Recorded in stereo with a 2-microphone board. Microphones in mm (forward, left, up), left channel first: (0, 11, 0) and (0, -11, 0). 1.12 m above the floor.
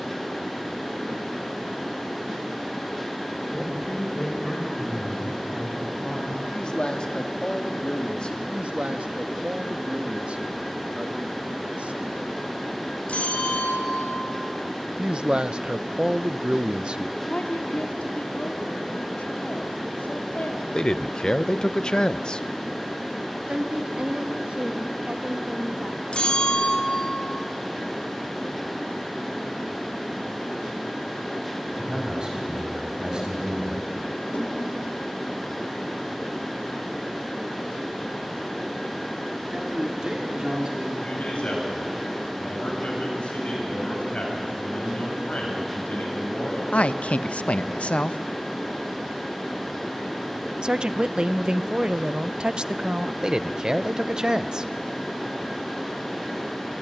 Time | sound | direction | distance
3.5 | a man speaking | 15° left (ahead or behind) | 3.5 m
6.5 | a man speaking | 40° left (ahead or behind) | 2 m
8.5 | a man speaking | 65° right (ahead or behind) | 1.6 m
13.1 | a bell | 85° left | 2.5 m
15.0 | a man speaking | 45° right (ahead or behind) | 0.5 m
17.2 | a woman speaking | 85° left | 3 m
20.7 | a man speaking | 35° left (ahead or behind) | 0.6 m
23.5 | a woman speaking | 55° right (ahead or behind) | 2 m
26.1 | a bell | 50° left (ahead or behind) | 2.5 m
31.7 | a man speaking | 30° right (ahead or behind) | 6.5 m
34.3 | a snare drum | 80° left | 4 m
39.5 | a man speaking | 40° right (ahead or behind) | 3 m
41.0 | a man speaking | 60° left (ahead or behind) | 8.5 m
46.7 | a man speaking | 70° left (ahead or behind) | 0.8 m
50.6 | a woman speaking | 40° right (ahead or behind) | 0.6 m
53.2 | a man speaking | 30° right (ahead or behind) | 0.7 m